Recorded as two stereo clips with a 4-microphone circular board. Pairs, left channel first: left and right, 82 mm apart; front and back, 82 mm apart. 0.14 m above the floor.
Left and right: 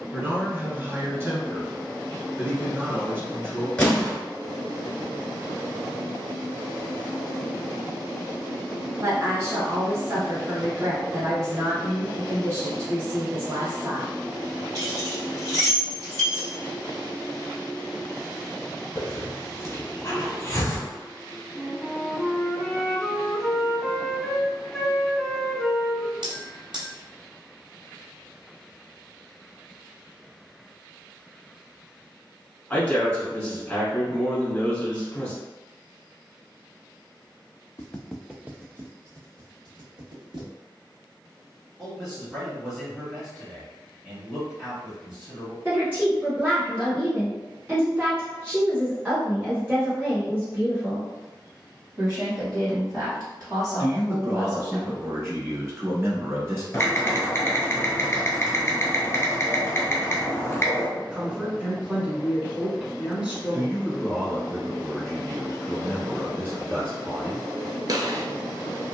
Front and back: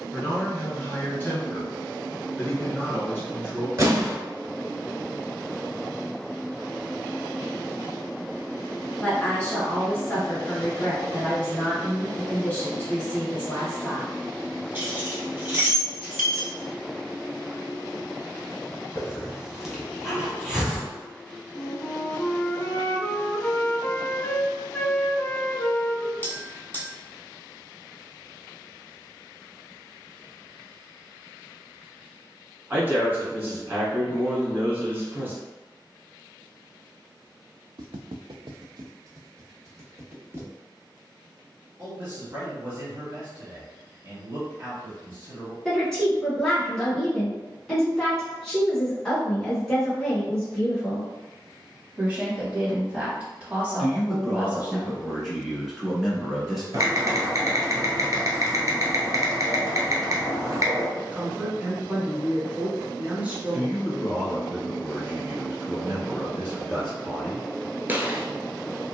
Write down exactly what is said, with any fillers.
Bernard had a higher temper, but he could not always control it. But I shall always suffer from regret that I was not in a condition to receive his last sigh. I doubt that Missus Packard more than knows of his presence. Old Missus Brennan was in her best today and looked out with considerable... That her teeth were black and uneven, and in fact, she was as ugly as Desiree was beautiful. Grushenka did, in fact, toss off Do you withdraw the stupid words you used to a member of this... Comfort and plenty be it both and strong. Do you withdraw the flippant words you used to a member of this august body?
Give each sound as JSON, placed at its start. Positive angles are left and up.
{"t": 0.1, "sound": "a man speaking", "azimuth_deg": -50, "distance_m": 1.6}
{"t": 3.8, "sound": "an explosion", "azimuth_deg": 160, "distance_m": 1.1}
{"t": 9.0, "sound": "a woman speaking", "azimuth_deg": -60, "distance_m": 1.5}
{"t": 14.8, "sound": "keys jangling", "azimuth_deg": -120, "distance_m": 1.6}
{"t": 18.9, "sound": "a hiss", "azimuth_deg": 100, "distance_m": 1.4}
{"t": 21.6, "sound": "a flute", "azimuth_deg": 5, "distance_m": 0.6}
{"t": 26.2, "sound": "a bell", "azimuth_deg": -70, "distance_m": 1.0}
{"t": 32.7, "sound": "a man speaking", "azimuth_deg": 155, "distance_m": 1.4}
{"t": 37.8, "sound": "footsteps", "azimuth_deg": 155, "distance_m": 0.6}
{"t": 41.8, "sound": "a man speaking", "azimuth_deg": 175, "distance_m": 1.7}
{"t": 45.6, "sound": "a woman speaking", "azimuth_deg": -80, "distance_m": 1.3}
{"t": 52.0, "sound": "a woman speaking", "azimuth_deg": -110, "distance_m": 2.0}
{"t": 53.8, "sound": "a man speaking", "azimuth_deg": -90, "distance_m": 1.2}
{"t": 56.7, "sound": "typing on a keyboard", "azimuth_deg": 145, "distance_m": 1.1}
{"t": 61.0, "sound": "a woman speaking", "azimuth_deg": -140, "distance_m": 1.0}
{"t": 63.5, "sound": "a man speaking", "azimuth_deg": -120, "distance_m": 1.5}
{"t": 67.9, "sound": "a gunshot", "azimuth_deg": -115, "distance_m": 0.6}